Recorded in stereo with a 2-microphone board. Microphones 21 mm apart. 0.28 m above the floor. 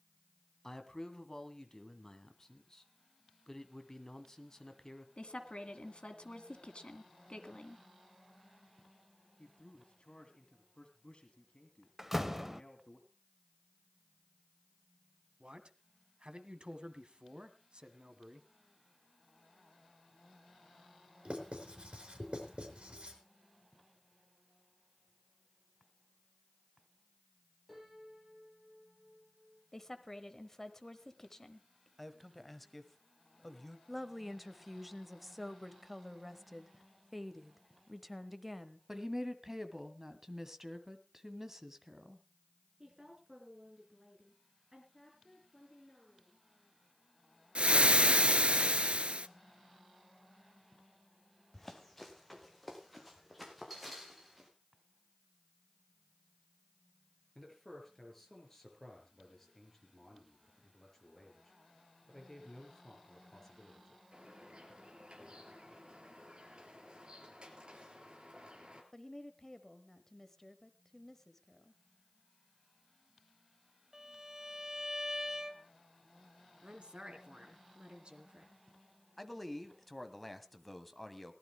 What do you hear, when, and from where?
0.6 s a man speaking: 25° left (ahead or behind), 1.7 m
5.2 s a woman speaking: 65° left (ahead or behind), 2.0 m
9.4 s a man speaking: 60° left (ahead or behind), 2 m
12.0 s a door slam: 20° right (ahead or behind), 0.6 m
15.4 s a man speaking: 60° right (ahead or behind), 1.7 m
21.2 s writing: 70° right (ahead or behind), 5 m
27.7 s a piano: centre (ahead or behind), 6 m
29.7 s a woman speaking: 20° left (ahead or behind), 1.1 m
32.0 s a man speaking: 5° left (ahead or behind), 1.3 m
33.9 s a woman speaking: 5° right (ahead or behind), 0.9 m
38.9 s a woman speaking: 25° right (ahead or behind), 1.6 m
42.8 s a woman speaking: 20° right (ahead or behind), 4.5 m
44.9 s a woman speaking: 30° left (ahead or behind), 4.5 m
47.5 s frying: 75° right (ahead or behind), 0.6 m
51.5 s running footsteps: 5° left (ahead or behind), 2.5 m; by 54.5 s 10° right (ahead or behind), 7 m
57.4 s a man speaking: 10° left (ahead or behind), 6 m
64.1 s a bird: 60° right (ahead or behind), 3 m
68.9 s a woman speaking: 15° left (ahead or behind), 1.0 m
73.9 s a violin: 25° right (ahead or behind), 1.4 m
76.6 s a woman speaking: 65° right (ahead or behind), 3 m
79.2 s a man speaking: centre (ahead or behind), 1.5 m